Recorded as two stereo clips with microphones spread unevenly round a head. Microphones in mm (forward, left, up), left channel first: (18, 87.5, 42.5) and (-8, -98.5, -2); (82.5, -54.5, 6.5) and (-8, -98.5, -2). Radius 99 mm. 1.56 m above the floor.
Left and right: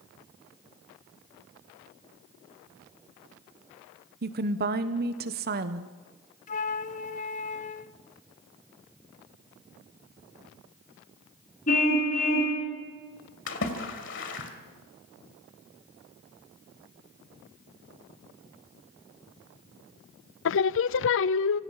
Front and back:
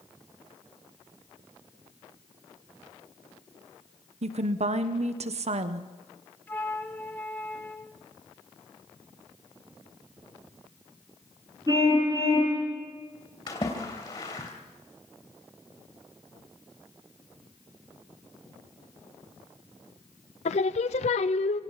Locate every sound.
4.2 s a woman speaking: 140° right, 1.0 m
6.5 s a flute: 95° left, 0.6 m
11.7 s a car horn: 130° left, 9.5 m
13.5 s a splash: 85° left, 2.5 m
20.4 s singing: 55° left, 0.6 m